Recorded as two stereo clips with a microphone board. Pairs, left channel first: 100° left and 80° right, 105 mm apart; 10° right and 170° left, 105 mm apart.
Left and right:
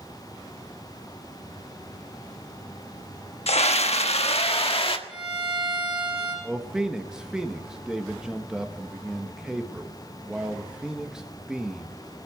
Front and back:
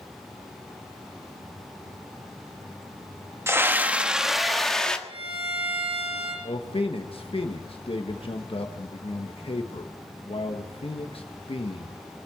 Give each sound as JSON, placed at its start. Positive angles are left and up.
{"t": 3.5, "sound": "a scream", "azimuth_deg": 105, "distance_m": 1.1}
{"t": 5.1, "sound": "a violin", "azimuth_deg": -165, "distance_m": 7.5}
{"t": 6.4, "sound": "a man speaking", "azimuth_deg": 5, "distance_m": 1.3}